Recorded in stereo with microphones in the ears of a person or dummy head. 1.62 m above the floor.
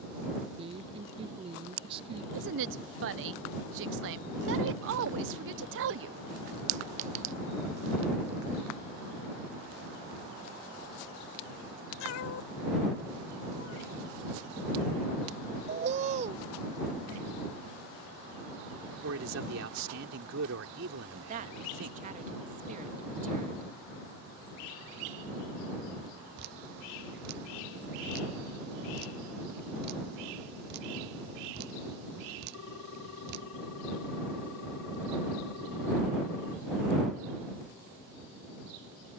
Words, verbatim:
Isn't it funny, she exclaimed, that I always forget to tell you. For it is of the outstanding good or evil in a man that we think. Chatterton's spirit will return.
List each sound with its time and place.
0.6 s a woman speaking: 30° right (ahead or behind)
2.3 s a woman speaking: 60° right (ahead or behind)
6.7 s a clink: 35° right (ahead or behind)
12.0 s a cat meowing: 70° left (ahead or behind)
15.7 s a bird: 40° right (ahead or behind)
19.0 s a man speaking: 70° right (ahead or behind)
21.1 s a woman speaking: 40° right (ahead or behind)
26.4 s dripping: 60° right (ahead or behind)
32.5 s a ringtone: 75° left (ahead or behind)